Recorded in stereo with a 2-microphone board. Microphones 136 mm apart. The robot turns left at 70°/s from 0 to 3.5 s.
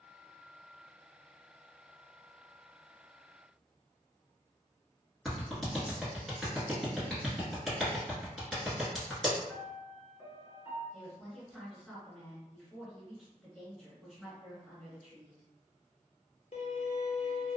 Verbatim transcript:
There was plenty of time to stop the man before he reached the danger which might lurk under the trees.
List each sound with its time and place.
5.2 s a clap: centre (ahead or behind), 1.4 m
9.5 s a piano: 10° right (ahead or behind), 1.2 m
10.9 s a woman speaking: centre (ahead or behind), 1.5 m
16.5 s a violin: 60° left (ahead or behind), 0.5 m